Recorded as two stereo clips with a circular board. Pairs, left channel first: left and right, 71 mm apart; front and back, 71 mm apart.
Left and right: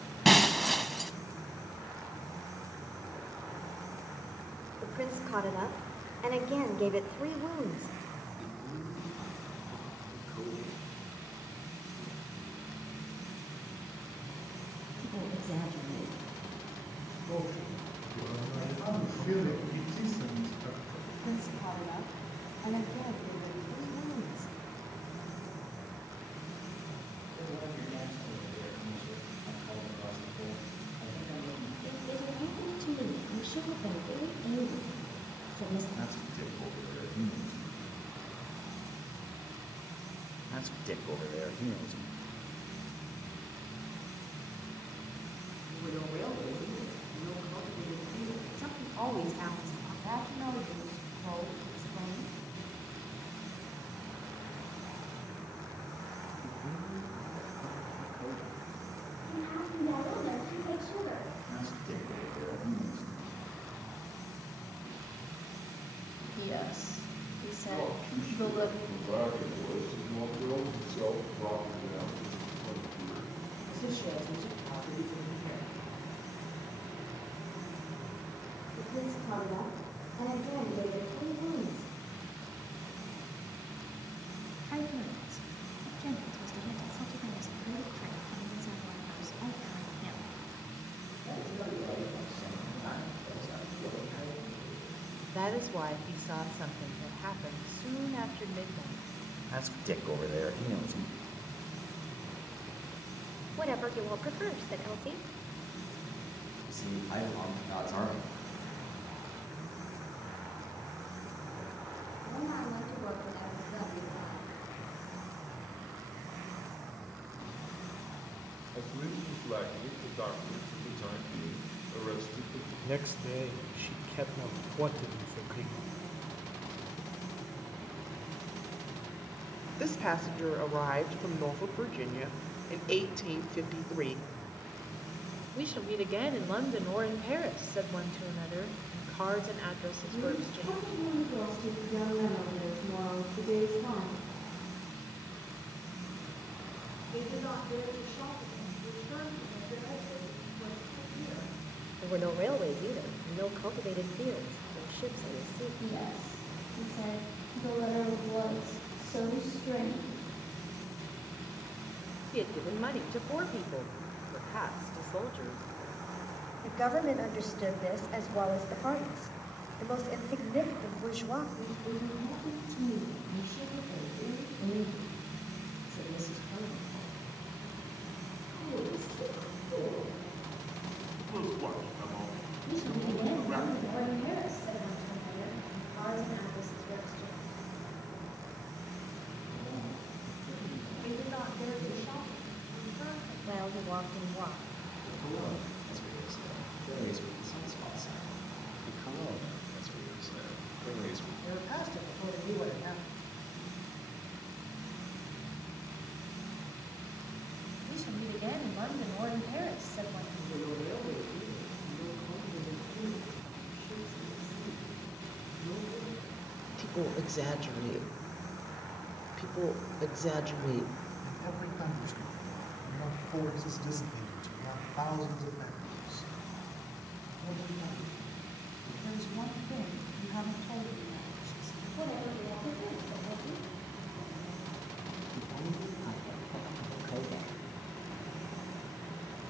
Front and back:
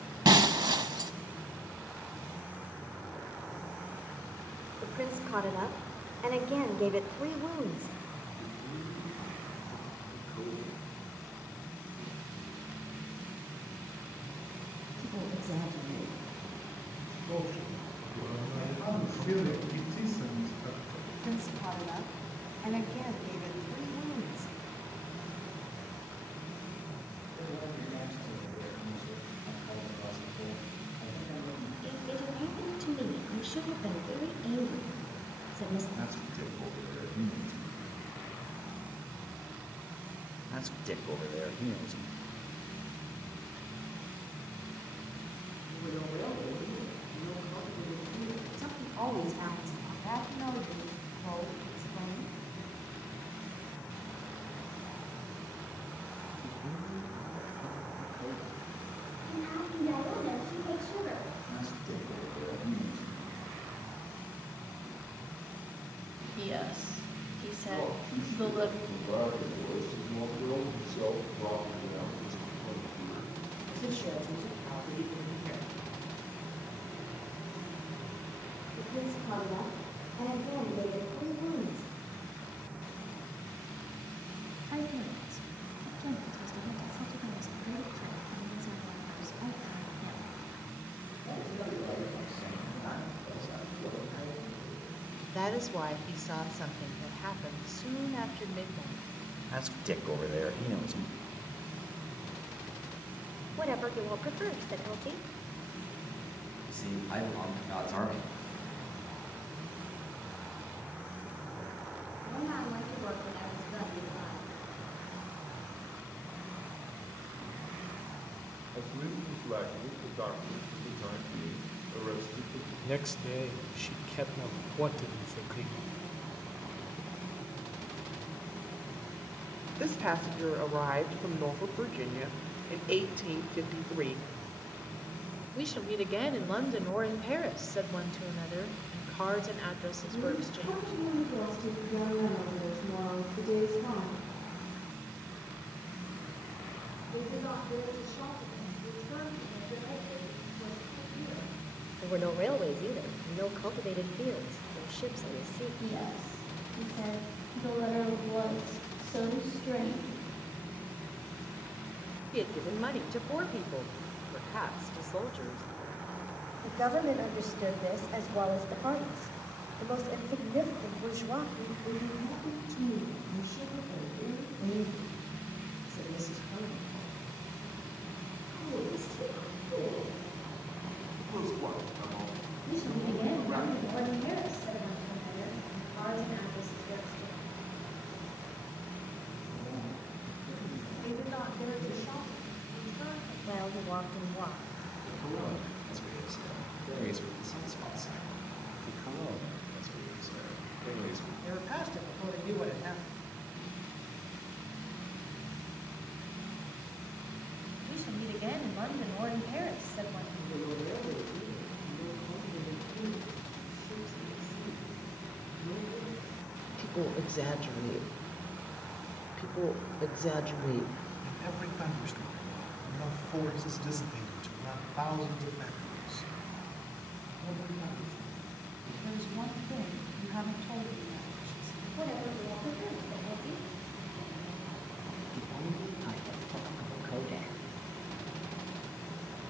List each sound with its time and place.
0.2 s breaking glass: straight behind, 0.6 m
4.8 s a woman speaking: 140° right, 1.1 m
8.4 s a man speaking: 10° right, 3.5 m
15.0 s a woman speaking: 165° left, 2.5 m
17.0 s a man speaking: 135° left, 4 m
18.6 s a man speaking: 45° left, 5 m
21.1 s a woman speaking: 85° left, 2 m
27.4 s a man speaking: 20° left, 7.5 m
31.8 s a woman speaking: 95° left, 4 m
36.0 s a man speaking: 135° left, 2 m
40.5 s a man speaking: 55° left, 0.8 m
45.7 s a woman speaking: 5° right, 4 m
48.6 s a woman speaking: 160° right, 2.5 m
50.0 s a woman speaking: 50° right, 2 m
56.4 s a man speaking: 150° left, 2.5 m
59.3 s a woman speaking: 75° left, 6 m
61.5 s a man speaking: 15° left, 5.5 m
66.4 s a woman speaking: 115° left, 1.8 m
67.7 s a man speaking: 10° left, 8 m
73.7 s a woman speaking: 70° left, 6 m
78.8 s a woman speaking: 55° left, 9 m
84.7 s a woman speaking: straight behind, 2.5 m
91.2 s a man speaking: 25° left, 7 m
95.3 s a woman speaking: 80° right, 0.9 m
99.5 s a man speaking: 115° right, 1.0 m
103.6 s a woman speaking: 155° right, 0.9 m
106.7 s a man speaking: 70° left, 3 m
112.2 s a woman speaking: 85° left, 4.5 m
118.7 s a man speaking: 155° left, 1.6 m
122.8 s a man speaking: 75° right, 0.9 m
129.8 s a woman speaking: 155° left, 0.9 m
135.6 s a woman speaking: 75° right, 0.8 m
140.1 s a woman speaking: 15° left, 5.5 m
147.1 s a woman speaking: 30° left, 4.5 m
152.0 s a woman speaking: 70° right, 0.8 m
155.8 s a woman speaking: 65° left, 2.5 m
162.3 s a woman speaking: 65° left, 0.8 m
166.6 s a woman speaking: 175° left, 1.5 m
171.6 s a woman speaking: 35° left, 9 m
178.5 s a woman speaking: 80° left, 4 m
181.1 s a man speaking: 160° right, 2.5 m
182.7 s a woman speaking: 50° left, 6.5 m
189.5 s a man speaking: 10° right, 5.5 m
191.0 s a woman speaking: 35° left, 2.5 m
193.5 s a woman speaking: 40° right, 1.3 m
195.0 s a man speaking: 85° left, 3 m
198.8 s a man speaking: 175° right, 2 m
201.4 s a man speaking: 105° left, 2.5 m
207.9 s a woman speaking: 130° right, 2 m
210.4 s a woman speaking: 25° left, 4 m
216.8 s a woman speaking: 5° left, 0.8 m
221.2 s a man speaking: 80° left, 1.8 m
227.2 s a man speaking: 80° left, 7 m
229.0 s a woman speaking: 120° left, 2.5 m
232.0 s a woman speaking: 100° left, 6 m
235.3 s a man speaking: 100° left, 2 m